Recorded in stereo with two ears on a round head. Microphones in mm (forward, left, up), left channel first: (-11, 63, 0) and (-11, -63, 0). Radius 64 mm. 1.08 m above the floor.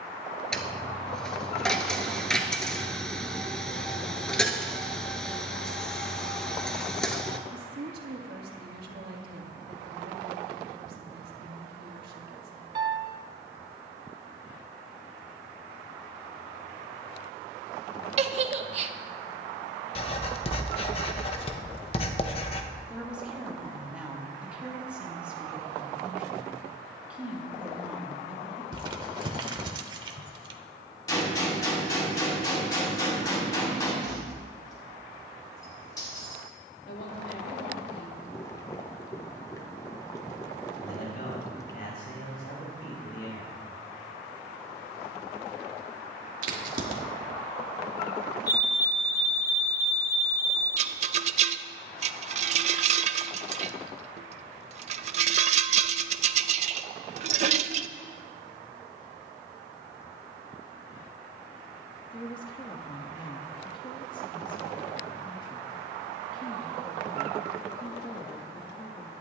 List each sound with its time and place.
0.5 s a dropped coin: 5° left (ahead or behind), 1.2 m
7.5 s a woman speaking: 70° right (ahead or behind), 2.0 m
12.8 s a piano: 30° right (ahead or behind), 0.9 m
18.2 s a giggle: 45° right (ahead or behind), 0.7 m
19.9 s writing: 45° left (ahead or behind), 1.0 m
22.8 s a woman speaking: 10° right (ahead or behind), 3 m
28.7 s crumpling: 35° right (ahead or behind), 0.9 m
31.1 s a gunshot: 25° left (ahead or behind), 2.5 m
34.0 s keys jangling: 25° left (ahead or behind), 2.5 m
36.9 s a woman speaking: 80° left, 3 m
38.2 s boiling: 20° left (ahead or behind), 0.8 m
40.8 s a man speaking: 60° left (ahead or behind), 5 m
46.4 s a crack: 65° right (ahead or behind), 1.7 m
48.5 s a fire alarm: 25° left (ahead or behind), 4.5 m
50.8 s a rattle: 50° right (ahead or behind), 0.5 m
62.0 s a woman speaking: 30° left (ahead or behind), 1.3 m